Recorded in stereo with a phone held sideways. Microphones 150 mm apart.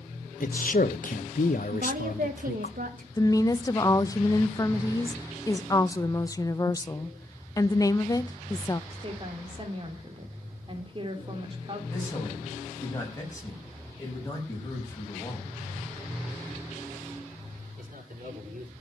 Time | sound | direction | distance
0.4 | a man speaking | 65° left (ahead or behind) | 1.1 m
1.7 | a woman speaking | 70° right (ahead or behind) | 1.4 m
3.2 | a woman speaking | 25° left (ahead or behind) | 0.9 m
8.9 | a woman speaking | 35° right (ahead or behind) | 3 m
11.9 | a man speaking | 20° left (ahead or behind) | 6.5 m
17.8 | a man speaking | 70° right (ahead or behind) | 4.5 m